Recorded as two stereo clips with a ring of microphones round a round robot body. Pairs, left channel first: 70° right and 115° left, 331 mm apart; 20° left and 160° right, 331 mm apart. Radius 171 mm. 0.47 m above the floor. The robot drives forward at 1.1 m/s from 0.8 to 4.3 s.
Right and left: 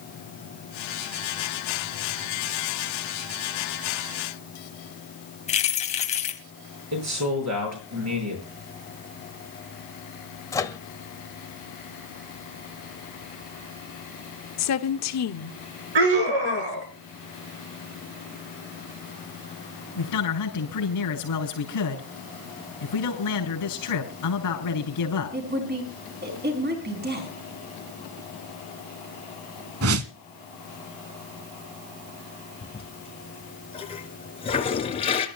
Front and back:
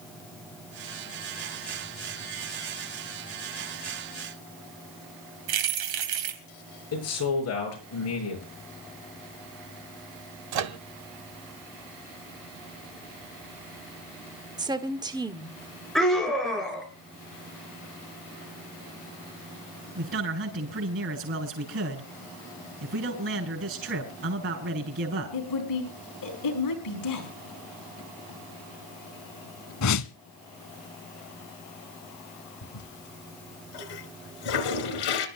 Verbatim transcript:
It sold out immediately. Seventeen. We've done our hunting pretty near as well as we could. If we don't land her this trip, I'm about ready to give up. It would be... it might be dead.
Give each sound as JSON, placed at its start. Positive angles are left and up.
{"t": 5.5, "sound": "keys jangling", "azimuth_deg": -140, "distance_m": 2.5}
{"t": 6.9, "sound": "a man speaking", "azimuth_deg": 70, "distance_m": 7.5}
{"t": 10.5, "sound": "a microwave", "azimuth_deg": -150, "distance_m": 1.4}
{"t": 14.6, "sound": "a woman speaking", "azimuth_deg": -85, "distance_m": 1.3}
{"t": 15.9, "sound": "a scream", "azimuth_deg": 110, "distance_m": 6.0}
{"t": 20.0, "sound": "a man speaking", "azimuth_deg": -100, "distance_m": 5.0}
{"t": 25.3, "sound": "a woman speaking", "azimuth_deg": 50, "distance_m": 4.5}
{"t": 29.8, "sound": "a whoosh", "azimuth_deg": 65, "distance_m": 0.7}
{"t": 32.6, "sound": "a toilet flushing", "azimuth_deg": 5, "distance_m": 2.0}